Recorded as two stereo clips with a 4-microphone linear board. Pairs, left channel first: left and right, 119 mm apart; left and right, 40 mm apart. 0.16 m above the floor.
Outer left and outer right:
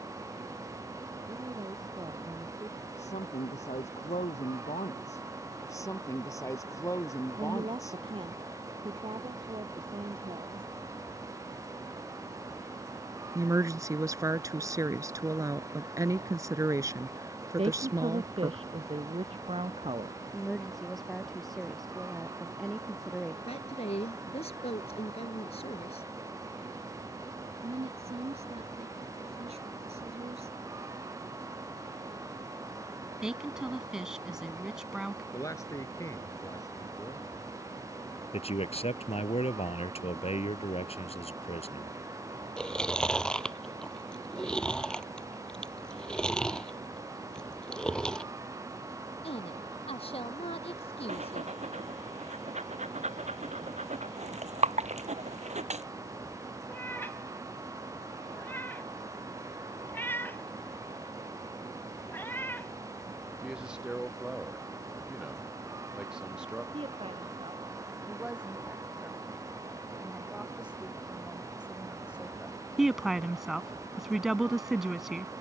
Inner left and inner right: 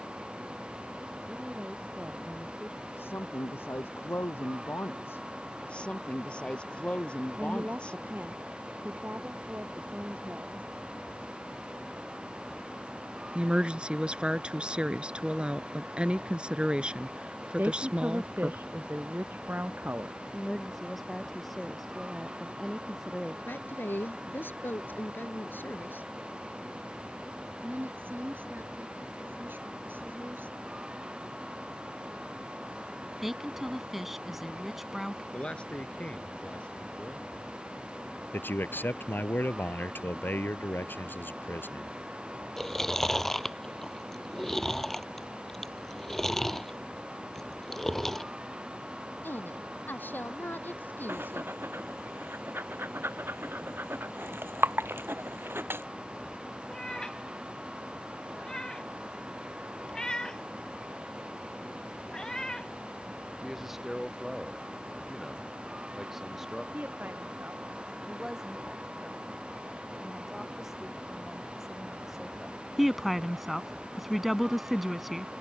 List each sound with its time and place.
1.3 s a woman speaking: 40° right (ahead or behind); by 2.8 s 25° right (ahead or behind)
2.9 s a woman speaking: 70° left (ahead or behind)
5.6 s a woman speaking: 25° left (ahead or behind)
7.4 s a woman speaking: 45° right (ahead or behind)
13.3 s a woman speaking: 25° right (ahead or behind)
17.6 s a woman speaking: 55° right (ahead or behind)
20.3 s a woman speaking: centre (ahead or behind)
23.4 s a woman speaking: 60° left (ahead or behind)
27.6 s a woman speaking: 60° right (ahead or behind)
33.2 s a woman speaking: 5° right (ahead or behind)
35.3 s a man speaking: 25° left (ahead or behind)
38.3 s a man speaking: 60° left (ahead or behind)
42.6 s chewing: 5° left (ahead or behind)
49.2 s a woman speaking: 55° left (ahead or behind)
51.1 s breathing: 70° right (ahead or behind)
56.7 s a cat meowing: 15° left (ahead or behind)
63.4 s a man speaking: 5° right (ahead or behind)
66.7 s a woman speaking: 45° right (ahead or behind)
68.1 s a woman speaking: 10° right (ahead or behind)
72.8 s a woman speaking: 5° right (ahead or behind)